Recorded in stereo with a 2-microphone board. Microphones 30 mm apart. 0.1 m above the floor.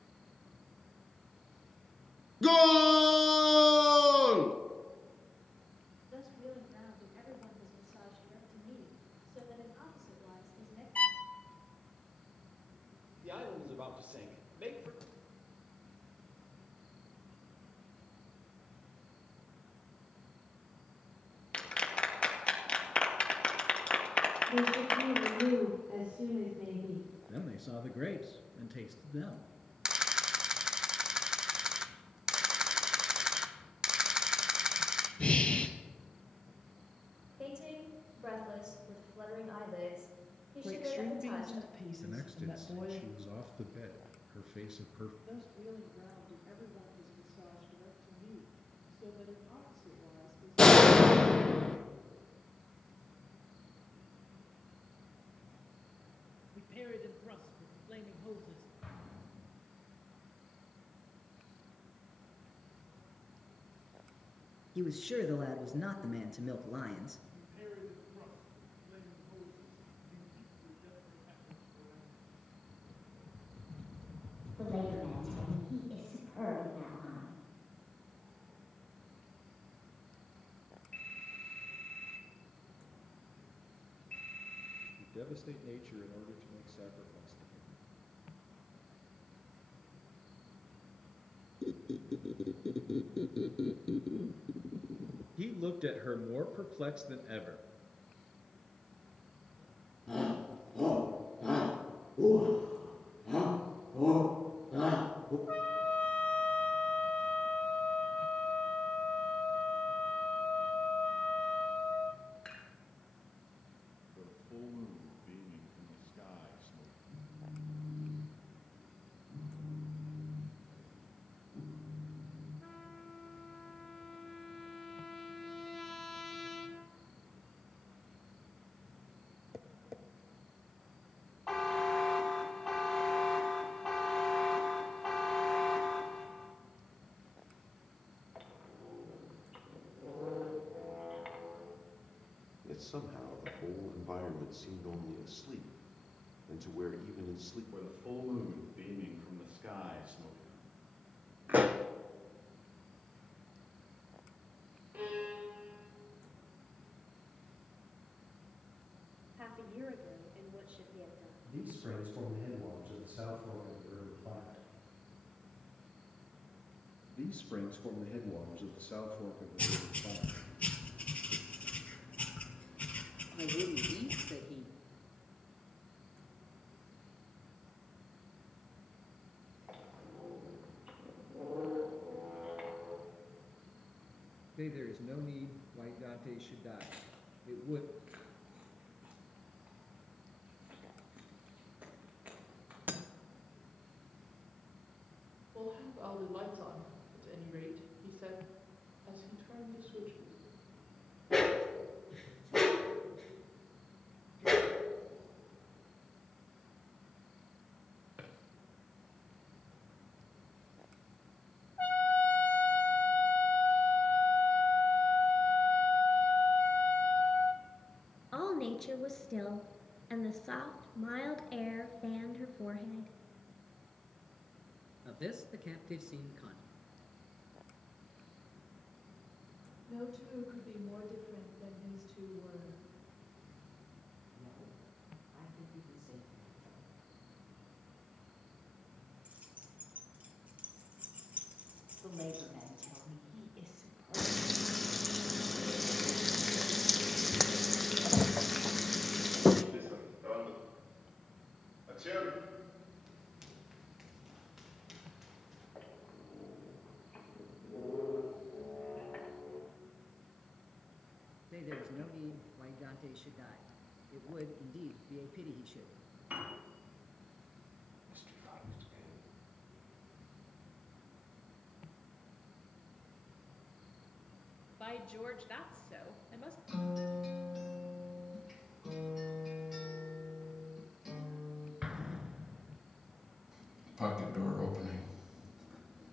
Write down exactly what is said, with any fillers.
Goal! Thus wheeling round and everyone was massaged right to me, so that in opposite wise his neck... The island is about to sink. Make for... Mister Q will move as soon as may be. Then they saw the grapes and tasted them. Fainting, breathless, with fluttering eyelids, he Break shivered at the touch of... The next instant, she was off the bed, her face a perfect... Thus wheeling round and everyone was massaged right to me, so that in opposite wise his... We parried and thrust with the flaming hoses. He was sure the lad was not the man to milk lions. We parried and thrust with the flaming hoses, in equally desperate efforts for ransom. The labor men tell me he is superb in that line. You devastate nature in order to make sacrifice to him. He looked at her more perplexed than ever. Somehow the whole environment seemed only asleep, and to where even in sleep where the full moon beaming from the sky smoking. Half a year ago, and what should he have done? These springs form the headwaters of the South Fork of the River Platte. These springs form the headwaters of the South Fork of the River Platte. I wouldn't eat, said he. Say there is no need why Dante should die. It would... We'll have all the lights on, at any rate, he said, as he turned the switches. Nature was still, and the soft, mild air fanned her forehead. Of this the captive seemed confident. No two could be more different than these two were. No, I think we can safely go. The labor men tell me he is superb. Say there is no need why Dante should die. It would, indeed, be a pity he should. Mister Mister Penny. By George, that's so. I must... Pocket door opening.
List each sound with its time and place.
2.4 s a shout: 5° left (ahead or behind), 1.3 m
6.1 s a woman speaking: 5° right (ahead or behind), 8 m
10.9 s a violin: 50° left (ahead or behind), 0.7 m
13.2 s a man speaking: 55° right (ahead or behind), 4.5 m
15.0 s a crack: 25° left (ahead or behind), 7 m
21.5 s a clap: 45° left (ahead or behind), 2.5 m
24.5 s a woman speaking: 45° right (ahead or behind), 5.5 m
27.3 s a man speaking: 5° right (ahead or behind), 1.2 m
29.9 s a camera shutter: 20° right (ahead or behind), 1.0 m
35.2 s breathing: 45° left (ahead or behind), 1.7 m
37.4 s a woman speaking: 25° right (ahead or behind), 6.5 m
40.6 s a woman speaking: 5° left (ahead or behind), 2 m
42.0 s a man speaking: 20° right (ahead or behind), 1.1 m
45.2 s a woman speaking: 5° left (ahead or behind), 3 m
50.6 s a door slam: 30° left (ahead or behind), 2.0 m
56.5 s a man speaking: 45° left (ahead or behind), 2 m
58.8 s an explosion: centre (ahead or behind), 5.5 m
64.8 s a man speaking: 5° right (ahead or behind), 1.3 m
67.3 s a man speaking: 70° right (ahead or behind), 8 m
72.7 s a rattle: 30° left (ahead or behind), 3 m
74.6 s a woman speaking: 10° left (ahead or behind), 7.5 m
80.9 s a phone ringing: 40° left (ahead or behind), 3.5 m
85.0 s a man speaking: 15° left (ahead or behind), 1.5 m
91.6 s a squeak: 15° left (ahead or behind), 0.6 m
95.4 s a man speaking: 30° right (ahead or behind), 1.3 m
100.1 s a shout: 10° left (ahead or behind), 4 m
105.5 s a trumpet: 55° left (ahead or behind), 1.8 m
112.5 s dishes clattering: 25° left (ahead or behind), 8 m
114.2 s a man speaking: 55° left (ahead or behind), 2.5 m
117.1 s a phone buzzing: 5° left (ahead or behind), 4.5 m
122.6 s a trumpet: 5° left (ahead or behind), 2 m
129.5 s tapping: 10° right (ahead or behind), 0.8 m
131.5 s a buzzer: 15° left (ahead or behind), 3.5 m
138.3 s a squeak: 20° right (ahead or behind), 3.5 m
142.6 s a man speaking: 5° right (ahead or behind), 4 m
147.7 s a man speaking: 50° right (ahead or behind), 6.5 m
151.5 s a pop: 75° right (ahead or behind), 1.6 m
154.9 s a violin: 65° right (ahead or behind), 8 m
159.4 s a woman speaking: 45° right (ahead or behind), 3 m
161.4 s a man speaking: 65° right (ahead or behind), 7 m
167.1 s a man speaking: 65° left (ahead or behind), 2.5 m
169.6 s writing: 55° left (ahead or behind), 2.0 m
173.3 s a woman speaking: 20° left (ahead or behind), 2.5 m
179.7 s a squeak: 40° right (ahead or behind), 3.5 m
184.6 s a man speaking: 10° right (ahead or behind), 1.4 m
186.8 s chewing: 70° right (ahead or behind), 4 m
192.9 s breaking glass: 85° right, 1.7 m
195.5 s a woman speaking: 55° right (ahead or behind), 5.5 m
201.3 s a dog barking: 10° left (ahead or behind), 4 m
208.2 s a drawer: 70° right (ahead or behind), 3.5 m
211.8 s a trumpet: 70° left (ahead or behind), 1.0 m
218.3 s a woman speaking: 15° left (ahead or behind), 1.5 m
225.1 s a man speaking: 25° right (ahead or behind), 1.5 m
229.9 s a woman speaking: 5° right (ahead or behind), 5.5 m
234.3 s a man speaking: 30° right (ahead or behind), 5.5 m
239.2 s keys jangling: 50° right (ahead or behind), 1.9 m
242.0 s a woman speaking: 15° right (ahead or behind), 5.5 m
244.1 s frying: centre (ahead or behind), 1.0 m
249.7 s running footsteps: 85° right, 0.8 m; by 255.7 s 10° right (ahead or behind), 7 m
255.8 s a squeak: 45° left (ahead or behind), 3.5 m
261.5 s a man speaking: 25° right (ahead or behind), 1.1 m
266.3 s a piano: 60° right (ahead or behind), 7.5 m
268.1 s whispering: 75° right (ahead or behind), 4 m
274.8 s a woman speaking: 45° left (ahead or behind), 1.6 m
276.7 s a guitar: 10° right (ahead or behind), 8 m
281.8 s an explosion: 20° right (ahead or behind), 1.2 m
283.5 s a sliding door: 20° right (ahead or behind), 4 m